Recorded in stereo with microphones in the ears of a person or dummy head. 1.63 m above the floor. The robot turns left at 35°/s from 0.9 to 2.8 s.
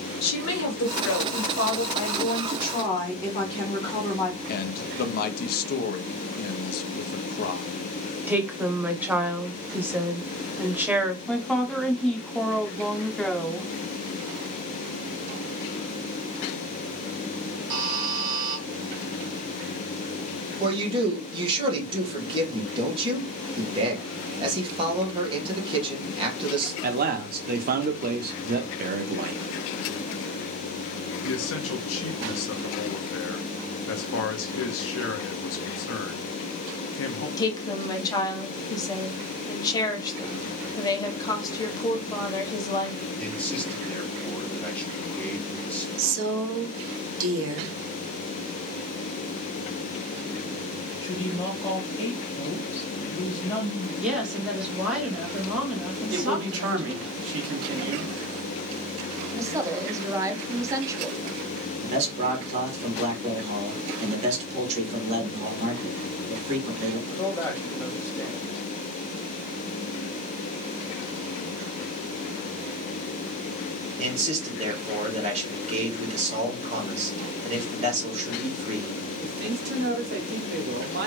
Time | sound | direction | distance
0.2 | a woman speaking | 110° left | 1.7 m
1.9 | a woman speaking | 60° left | 1.8 m
4.5 | a man speaking | 60° left (ahead or behind) | 0.8 m
8.3 | a woman speaking | 10° right (ahead or behind) | 0.7 m
11.3 | a woman speaking | centre (ahead or behind) | 0.5 m
17.7 | a buzzer | 80° right | 1.4 m
20.6 | a man speaking | 25° right (ahead or behind) | 1.7 m
26.8 | a man speaking | 55° right (ahead or behind) | 0.8 m
31.2 | a man speaking | 80° left | 0.6 m
37.4 | a woman speaking | 30° left (ahead or behind) | 1.2 m
43.2 | a man speaking | 10° left (ahead or behind) | 2 m
46.0 | a woman speaking | 75° right (ahead or behind) | 1.1 m
51.0 | a woman speaking | 25° left (ahead or behind) | 2.5 m
54.0 | a woman speaking | centre (ahead or behind) | 1.8 m
56.1 | a man speaking | 80° right | 1.4 m
59.3 | a woman speaking | 15° right (ahead or behind) | 0.7 m
61.8 | a man speaking | 35° right (ahead or behind) | 1.9 m
67.1 | a man speaking | 20° left (ahead or behind) | 1.9 m
74.0 | a man speaking | 35° right (ahead or behind) | 2 m
79.2 | a man speaking | 65° right (ahead or behind) | 1.1 m